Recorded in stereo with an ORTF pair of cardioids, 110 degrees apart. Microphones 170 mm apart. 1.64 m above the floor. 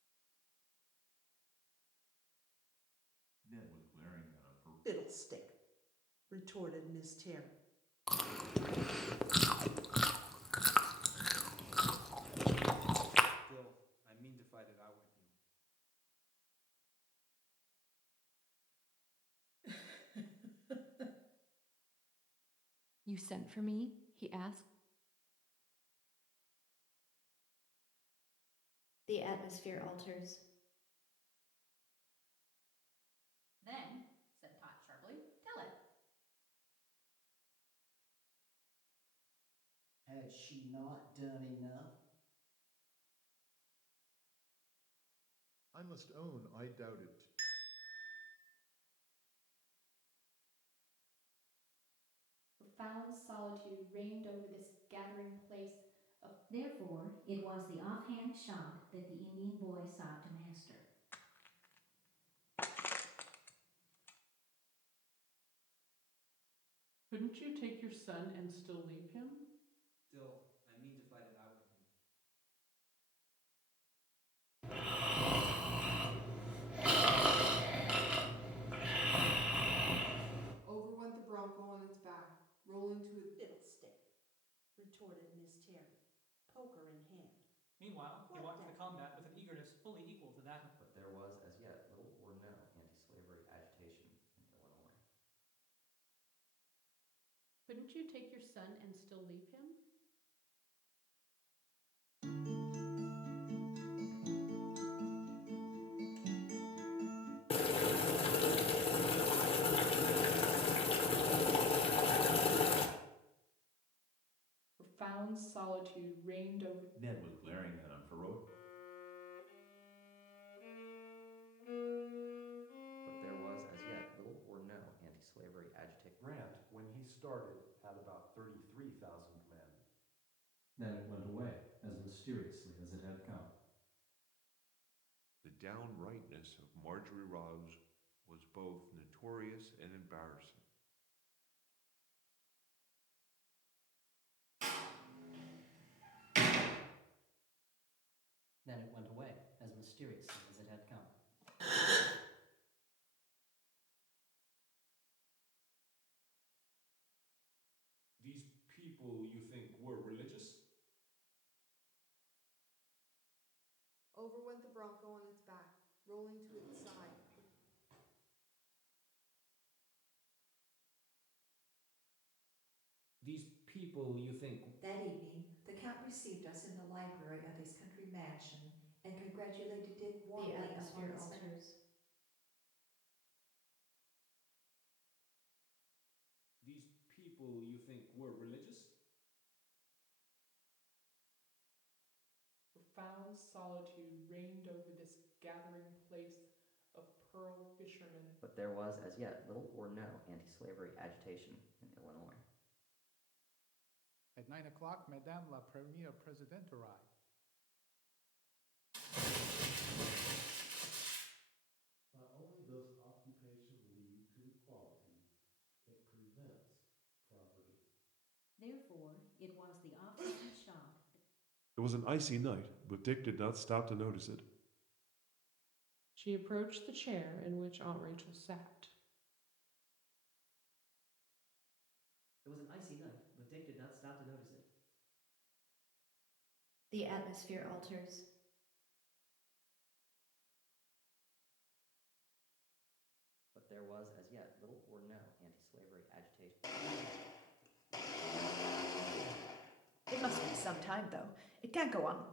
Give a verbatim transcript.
Fiddlestick, retorted Miss Terry. Still, I mean to fight it out with you. You sent for me? He asked. The atmosphere alters. Then, said Tot sharply, tell it. Has she not done enough? I must own I doubt it. Profound solitude reigned over this gathering place of... Therefore, it was the offhand shot that the Indian boy sought to master. Couldn't you take your son and still leave him? Still, I mean to fight it out with you. Over went the bronco on its back, rolling to its fiddlestick, retorted Miss Terry, poker in hand. Meanwhile, what he watched the combat with an eagerness fully equal to that. But there was as yet little or no anti-slavery agitation in Illinois. Couldn't you take your son and still leave him? Profound solitude reigned over... Ned was glaring at him ferocious. But there was as yet little or no anti-slavery agitation. Grant, when he started, had about thirty-three thousand men. Then it went away, as mysteriously as it had come. The downrightness of Marjorie Rogers was both notorious and embarrassing. Then it went away, as mysteriously as it had come. These people, you think, were religious? Over went the bronco on its back, rolling to its side. These people, you think... That evening, the Count received us in the library of his country mansion and congratulated Dick warmly upon his altars. These people, you think, were religious? Profound solitude reigned over this gathering place of pearl fishermen. But there was as yet little or no anti-slavery agitation in Illinois. At nine o'clock, Madame la Première Présidente arrived. Not only does occupation lead to equality, it prevents poverty. Therefore, it was the offhand shot. It was an icy night, but Dick did not stop to notice it. She approached the chair in which Aunt Rachel sat. It was an icy night, but Dick did not stop to notice it. The atmosphere alters. But there was as yet little or no anti-slavery agitation. It must be some time, though. It can't go on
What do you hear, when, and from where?
3.4 s a man speaking: 15° right, 1.7 m
4.8 s a woman speaking: 20° right, 1.5 m
8.1 s chewing: straight ahead, 0.5 m
13.5 s a man speaking: 15° right, 1.2 m
19.6 s a giggle: 25° right, 1.3 m
23.1 s a woman speaking: 5° right, 0.6 m
29.1 s a woman speaking: 45° left, 1.1 m
33.6 s a woman speaking: 55° right, 2.5 m
40.1 s a man speaking: 50° right, 3.5 m
45.7 s a man speaking: 20° right, 0.8 m
47.4 s a bell: 35° right, 1.7 m
52.6 s a woman speaking: 45° right, 2.0 m
56.5 s a woman speaking: 65° right, 2.5 m
61.1 s crushing: 15° left, 0.5 m
67.1 s a woman speaking: 70° right, 2.0 m
70.1 s a man speaking: 60° right, 3 m
74.6 s snoring: 5° right, 1.1 m
80.6 s a woman speaking: 45° right, 3.5 m
83.4 s a woman speaking: 35° right, 1.9 m
87.8 s a man speaking: 50° right, 1.9 m
90.8 s a man speaking: 35° right, 2.5 m
97.7 s a woman speaking: 60° right, 1.1 m
102.2 s a guitar: 50° right, 1.9 m
107.5 s boiling: 35° left, 1.1 m
114.8 s a woman speaking: 35° right, 1.8 m
117.0 s a man speaking: 45° right, 1.8 m
118.5 s a violin: 60° left, 0.9 m
123.1 s a man speaking: 65° right, 1.0 m
126.2 s a man speaking: 45° right, 2.5 m
130.8 s a man speaking: 25° right, 2 m
135.4 s a man speaking: 65° right, 0.7 m
144.6 s a door slam: 55° right, 1.5 m
148.7 s a man speaking: 45° right, 1.8 m
150.3 s a crack: 10° right, 1.6 m
151.6 s a gasp: 40° right, 1.3 m
158.2 s a man speaking: 50° right, 2.5 m
164.1 s a woman speaking: 15° right, 1.5 m
166.5 s a drawer: 50° right, 4.5 m
173.2 s a man speaking: 40° right, 0.9 m
174.8 s a woman speaking: 50° right, 3 m
180.4 s a woman speaking: 55° right, 4 m
186.6 s a man speaking: 70° left, 1.0 m
192.8 s a woman speaking: 45° right, 2 m
198.4 s a man speaking: 10° right, 0.9 m
204.4 s a man speaking: 60° right, 0.6 m
208.9 s crumpling: 25° right, 1.8 m
212.1 s a man speaking: 50° right, 3.5 m
218.6 s a woman speaking: 50° left, 0.9 m
220.2 s a sneeze: 65° right, 1.1 m
221.8 s a man speaking: 45° right, 0.5 m
226.2 s a woman speaking: 35° right, 0.9 m
232.4 s a man speaking: 50° right, 1.9 m
236.9 s a woman speaking: 50° right, 1.6 m
243.6 s a man speaking: 40° right, 1.1 m
246.6 s a blender: 20° left, 1.0 m
250.1 s a woman speaking: 5° right, 1.0 m